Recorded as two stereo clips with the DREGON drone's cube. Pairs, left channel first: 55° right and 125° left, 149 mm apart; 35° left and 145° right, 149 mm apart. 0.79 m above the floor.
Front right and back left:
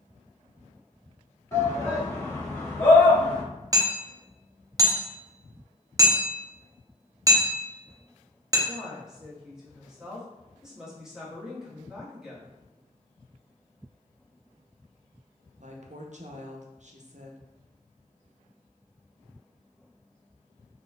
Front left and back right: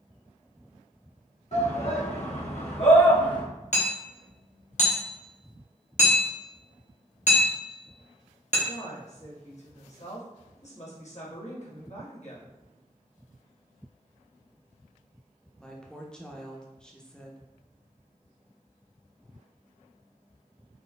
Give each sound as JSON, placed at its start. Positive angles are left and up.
{"t": 1.5, "sound": "a shout", "azimuth_deg": 10, "distance_m": 1.7}
{"t": 3.7, "sound": "hammering", "azimuth_deg": 60, "distance_m": 0.7}
{"t": 8.7, "sound": "a woman speaking", "azimuth_deg": 40, "distance_m": 1.0}
{"t": 15.6, "sound": "a woman speaking", "azimuth_deg": 120, "distance_m": 0.6}